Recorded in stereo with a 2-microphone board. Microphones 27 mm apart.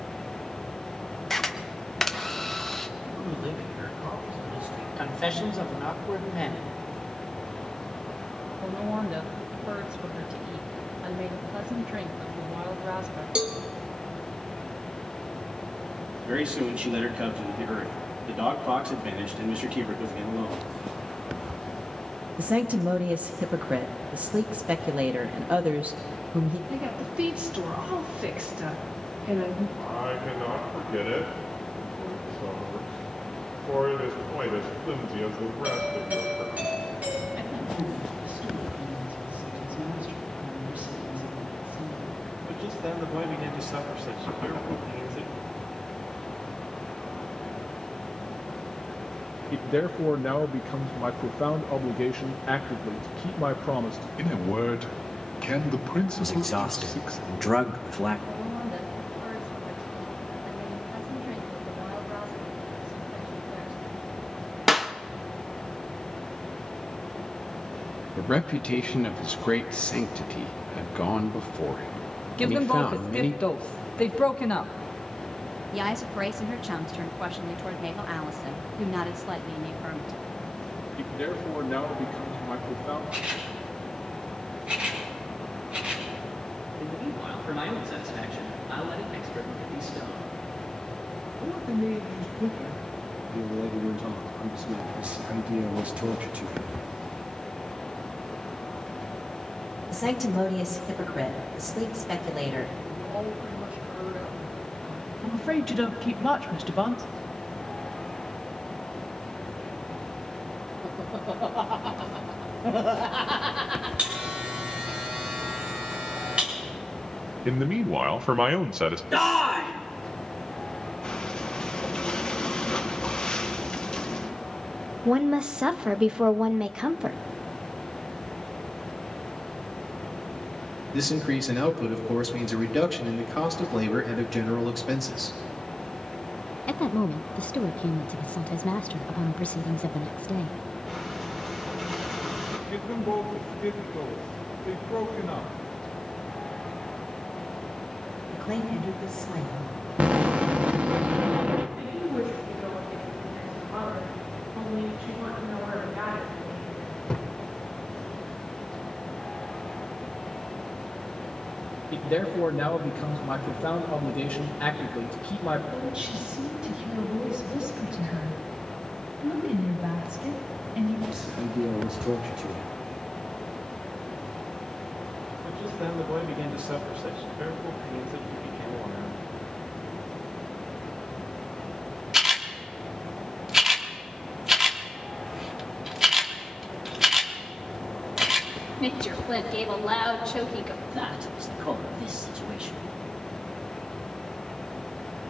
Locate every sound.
1.3 s a camera shutter: 10° left (ahead or behind), 0.9 m
3.0 s a man speaking: 80° right, 3.5 m
5.0 s a man speaking: 30° left (ahead or behind), 2.0 m
8.6 s a woman speaking: 40° right (ahead or behind), 1.3 m
13.3 s a cowbell: 40° right (ahead or behind), 1.2 m
16.3 s a man speaking: 50° right (ahead or behind), 2 m
22.4 s a woman speaking: 70° right (ahead or behind), 1.0 m
26.7 s a woman speaking: 55° right (ahead or behind), 2.5 m
29.8 s a man speaking: 15° right (ahead or behind), 2.5 m
35.6 s a doorbell: 85° right, 9.5 m
37.4 s a woman speaking: 85° right, 9.5 m
42.5 s a man speaking: 30° right (ahead or behind), 4.5 m
44.3 s knocking: 75° right (ahead or behind), 6 m
49.5 s a man speaking: 20° left (ahead or behind), 0.5 m
54.2 s a man speaking: 35° left (ahead or behind), 1.3 m
56.2 s a man speaking: 10° left (ahead or behind), 0.8 m
58.3 s a woman speaking: 45° right (ahead or behind), 5.5 m
64.7 s a clap: 10° right (ahead or behind), 0.7 m
68.2 s a man speaking: 40° left (ahead or behind), 0.6 m
72.4 s a man speaking: 45° left (ahead or behind), 1.0 m
75.7 s a woman speaking: 15° right (ahead or behind), 0.7 m
81.0 s a man speaking: 35° left (ahead or behind), 2.5 m
83.1 s a camera shutter: 50° right (ahead or behind), 4.5 m
86.8 s a man speaking: 30° right (ahead or behind), 3 m
91.4 s a man speaking: 40° right (ahead or behind), 1.6 m
95.0 s a man speaking: 65° right (ahead or behind), 1.9 m
99.9 s a woman speaking: 5° right (ahead or behind), 3 m
102.8 s a man speaking: 70° right (ahead or behind), 4 m
105.2 s a woman speaking: 10° left (ahead or behind), 1.4 m
110.8 s laughter: 20° right (ahead or behind), 0.9 m
114.0 s a buzzer: 50° right (ahead or behind), 4 m
117.5 s a man speaking: 30° right (ahead or behind), 0.5 m
119.1 s a shout: 5° right (ahead or behind), 2.5 m
121.0 s breathing: 35° left (ahead or behind), 1.8 m
125.0 s a woman speaking: 35° right (ahead or behind), 0.7 m
130.9 s a man speaking: centre (ahead or behind), 1.7 m
136.7 s a woman speaking: 55° left (ahead or behind), 0.5 m
140.9 s breathing: 20° right (ahead or behind), 3.5 m
142.7 s a man speaking: 45° left (ahead or behind), 3 m
148.3 s a woman speaking: 20° left (ahead or behind), 3 m
150.0 s an explosion: 65° right (ahead or behind), 1.0 m
151.8 s a woman speaking: 75° right (ahead or behind), 9 m
157.1 s a thud: 40° left (ahead or behind), 1.1 m
161.9 s a man speaking: 70° left (ahead or behind), 1.3 m
165.7 s a woman speaking: 40° right (ahead or behind), 6 m
171.1 s a man speaking: 40° right (ahead or behind), 2.0 m
175.4 s a man speaking: 60° right (ahead or behind), 4 m
182.1 s a camera shutter: 15° right (ahead or behind), 1.0 m
188.8 s a woman speaking: 25° left (ahead or behind), 3 m
190.9 s a man speaking: 40° right (ahead or behind), 1.8 m